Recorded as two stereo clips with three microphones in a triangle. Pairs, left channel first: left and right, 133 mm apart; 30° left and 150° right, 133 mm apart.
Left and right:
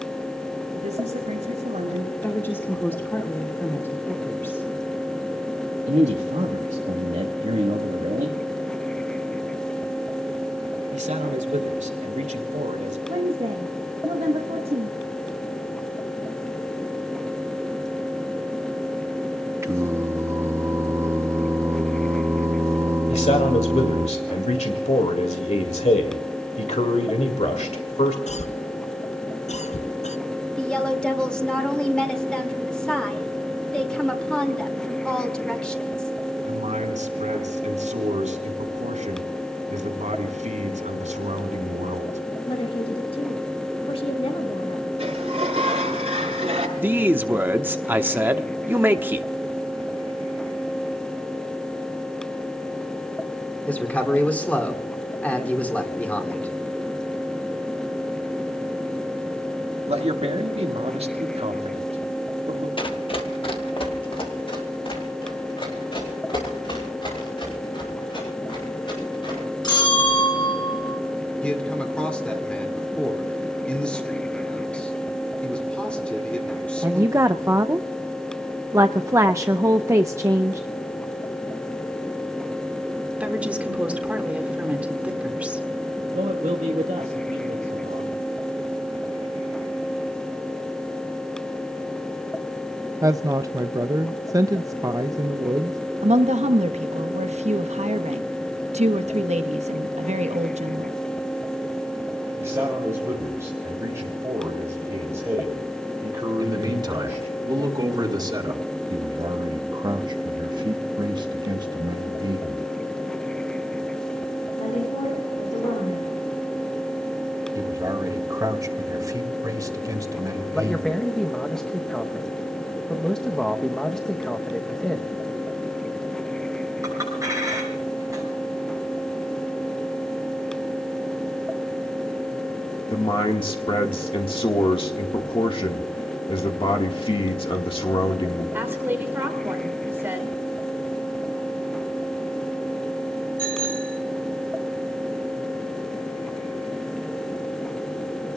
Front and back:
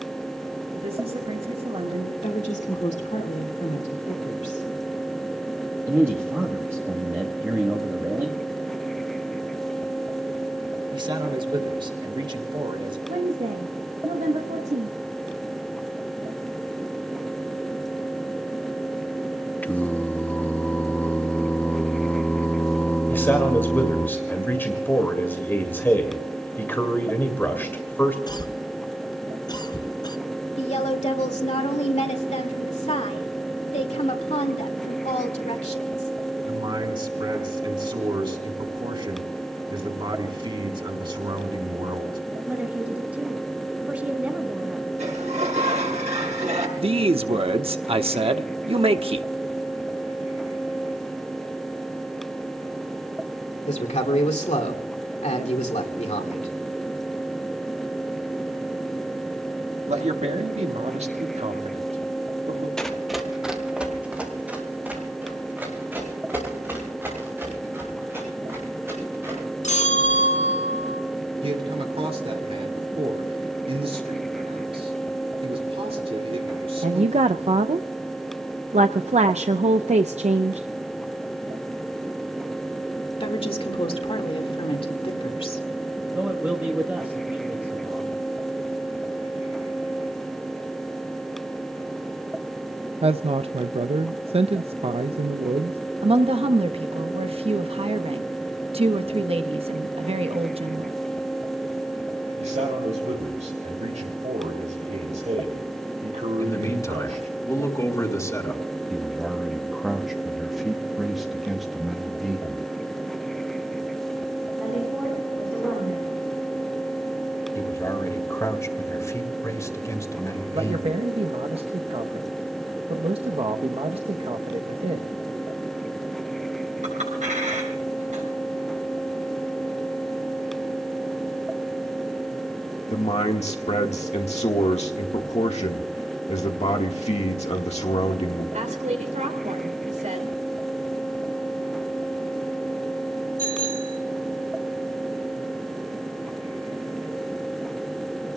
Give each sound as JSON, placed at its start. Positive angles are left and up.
{"t": 0.7, "sound": "a woman speaking", "azimuth_deg": -110, "distance_m": 4.5}
{"t": 2.2, "sound": "a woman speaking", "azimuth_deg": 20, "distance_m": 2.5}
{"t": 5.9, "sound": "a man speaking", "azimuth_deg": -80, "distance_m": 1.5}
{"t": 10.9, "sound": "a man speaking", "azimuth_deg": -100, "distance_m": 3.0}
{"t": 13.1, "sound": "a woman speaking", "azimuth_deg": -125, "distance_m": 1.2}
{"t": 19.6, "sound": "singing", "azimuth_deg": -40, "distance_m": 0.6}
{"t": 23.1, "sound": "a man speaking", "azimuth_deg": 100, "distance_m": 2.0}
{"t": 28.3, "sound": "a cough", "azimuth_deg": 80, "distance_m": 0.7}
{"t": 30.6, "sound": "a woman speaking", "azimuth_deg": 10, "distance_m": 2.0}
{"t": 36.5, "sound": "a man speaking", "azimuth_deg": -100, "distance_m": 4.0}
{"t": 42.5, "sound": "a woman speaking", "azimuth_deg": 135, "distance_m": 1.2}
{"t": 45.0, "sound": "a sliding door", "azimuth_deg": -130, "distance_m": 6.0}
{"t": 46.8, "sound": "a man speaking", "azimuth_deg": -160, "distance_m": 1.0}
{"t": 53.7, "sound": "a man speaking", "azimuth_deg": 15, "distance_m": 2.5}
{"t": 59.9, "sound": "a man speaking", "azimuth_deg": -125, "distance_m": 1.8}
{"t": 62.8, "sound": "running footsteps", "azimuth_deg": 115, "distance_m": 1.4}
{"t": 69.6, "sound": "a bell", "azimuth_deg": 35, "distance_m": 5.5}
{"t": 71.4, "sound": "a man speaking", "azimuth_deg": 170, "distance_m": 2.5}
{"t": 76.8, "sound": "a woman speaking", "azimuth_deg": -155, "distance_m": 0.5}
{"t": 83.2, "sound": "a woman speaking", "azimuth_deg": -10, "distance_m": 1.9}
{"t": 86.1, "sound": "a man speaking", "azimuth_deg": -70, "distance_m": 1.3}
{"t": 93.0, "sound": "a woman speaking", "azimuth_deg": -145, "distance_m": 0.5}
{"t": 96.0, "sound": "a woman speaking", "azimuth_deg": -110, "distance_m": 1.0}
{"t": 102.4, "sound": "a man speaking", "azimuth_deg": -155, "distance_m": 2.5}
{"t": 106.4, "sound": "a man speaking", "azimuth_deg": -35, "distance_m": 2.0}
{"t": 108.9, "sound": "a man speaking", "azimuth_deg": -60, "distance_m": 0.7}
{"t": 114.6, "sound": "a woman speaking", "azimuth_deg": 125, "distance_m": 8.5}
{"t": 117.5, "sound": "a man speaking", "azimuth_deg": -35, "distance_m": 1.7}
{"t": 120.5, "sound": "a man speaking", "azimuth_deg": 175, "distance_m": 0.9}
{"t": 126.8, "sound": "a clink", "azimuth_deg": -155, "distance_m": 6.5}
{"t": 132.9, "sound": "a man speaking", "azimuth_deg": 50, "distance_m": 1.4}
{"t": 138.5, "sound": "a woman speaking", "azimuth_deg": -160, "distance_m": 3.0}
{"t": 143.4, "sound": "a bicycle bell", "azimuth_deg": 15, "distance_m": 4.0}